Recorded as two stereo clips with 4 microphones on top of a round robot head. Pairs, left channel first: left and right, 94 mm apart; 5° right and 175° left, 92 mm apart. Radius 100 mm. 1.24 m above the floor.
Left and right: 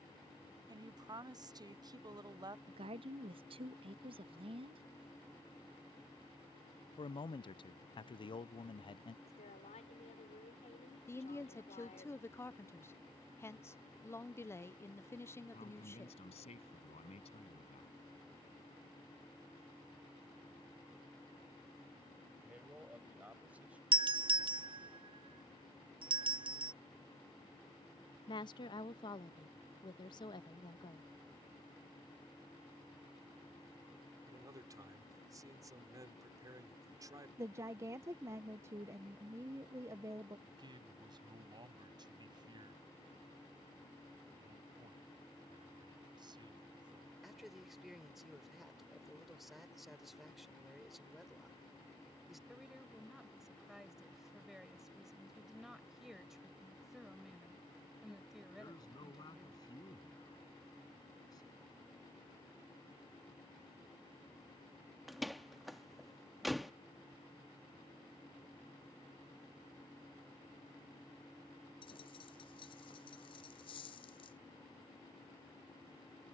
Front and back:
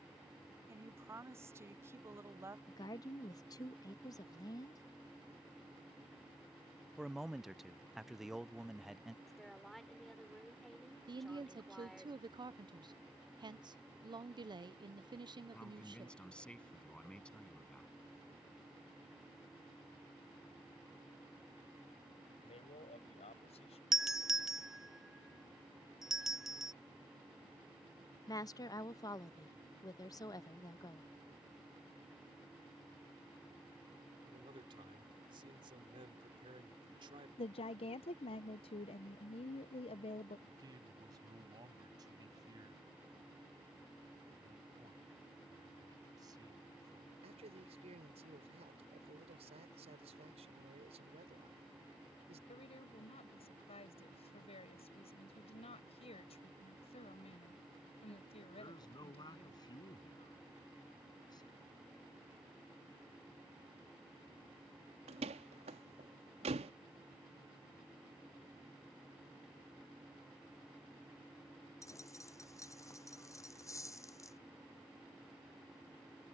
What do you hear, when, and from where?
0.7 s a woman speaking: 130° right
2.7 s a woman speaking: 60° right
7.0 s a man speaking: 85° left
9.2 s a woman speaking: 80° left
11.1 s a woman speaking: 150° left
15.5 s a man speaking: 70° left
22.3 s a man speaking: 10° right
23.9 s a doorbell: 100° right
28.3 s a woman speaking: 45° left
34.3 s a man speaking: 145° right
37.4 s a woman speaking: 25° right
40.5 s a man speaking: 130° right
47.2 s a man speaking: 175° right
52.5 s a woman speaking: straight ahead
58.6 s a man speaking: 35° left
65.1 s a door slam: straight behind
71.8 s a dropped coin: 50° left